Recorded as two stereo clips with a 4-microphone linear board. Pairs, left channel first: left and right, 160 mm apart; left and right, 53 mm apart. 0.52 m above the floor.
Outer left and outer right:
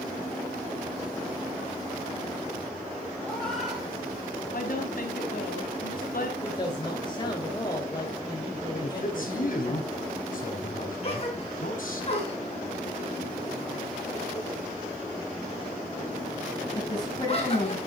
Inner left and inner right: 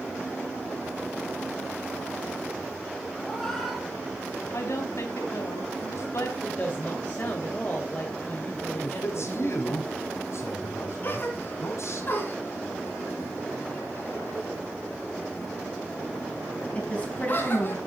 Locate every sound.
3.2 s a cat meowing: 10° left (ahead or behind), 3 m; by 4.4 s 25° right (ahead or behind), 2.5 m
4.5 s a woman speaking: 70° left (ahead or behind), 3.5 m
6.4 s a woman speaking: 30° left (ahead or behind), 3 m
8.8 s a man speaking: 60° left (ahead or behind), 5 m
11.0 s a gasp: 40° left (ahead or behind), 3.5 m
16.8 s a woman speaking: 30° left (ahead or behind), 4 m